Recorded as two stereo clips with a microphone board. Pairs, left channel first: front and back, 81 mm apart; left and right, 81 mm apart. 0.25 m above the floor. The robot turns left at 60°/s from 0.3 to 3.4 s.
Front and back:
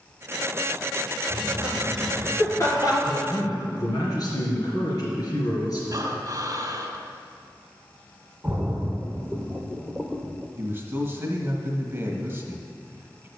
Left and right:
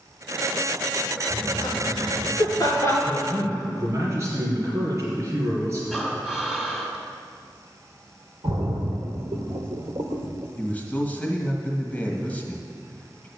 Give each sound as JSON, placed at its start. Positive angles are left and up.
{"t": 1.3, "sound": "laughter", "azimuth_deg": 130, "distance_m": 3.5}
{"t": 3.0, "sound": "a man speaking", "azimuth_deg": -15, "distance_m": 3.5}
{"t": 5.9, "sound": "breathing", "azimuth_deg": -175, "distance_m": 1.9}
{"t": 8.4, "sound": "a splash", "azimuth_deg": -95, "distance_m": 1.8}
{"t": 10.6, "sound": "a man speaking", "azimuth_deg": 145, "distance_m": 1.8}